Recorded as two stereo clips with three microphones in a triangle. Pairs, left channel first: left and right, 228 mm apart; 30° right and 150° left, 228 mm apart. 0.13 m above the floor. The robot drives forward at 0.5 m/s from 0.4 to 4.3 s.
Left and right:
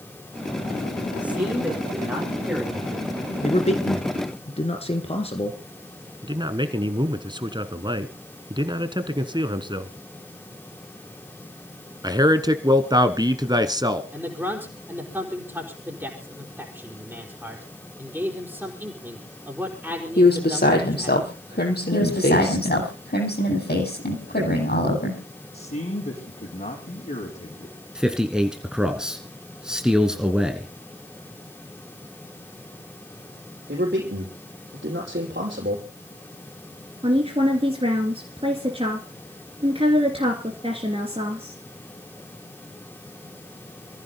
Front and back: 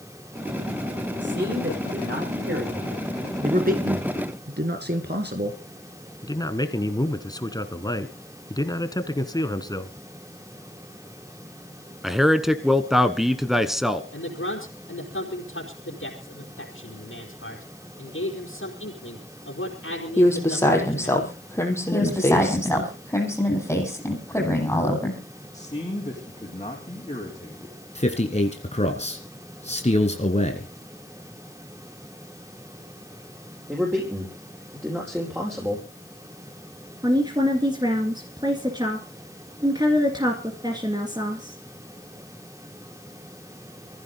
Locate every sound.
1.2 s a man speaking: 175° right, 7 m
3.4 s a man speaking: 125° left, 1.5 m; by 5.6 s 145° left, 1.7 m
6.2 s a man speaking: 70° right, 1.3 m
12.0 s a man speaking: 125° right, 1.1 m
14.1 s a man speaking: 10° right, 4 m
20.2 s a woman speaking: 50° left, 4.5 m
21.9 s a woman speaking: 50° left, 6 m
25.5 s a man speaking: 40° left, 4.5 m
27.9 s a man speaking: 5° right, 1.2 m
33.7 s a man speaking: 130° right, 4.5 m
37.0 s a woman speaking: 145° right, 2 m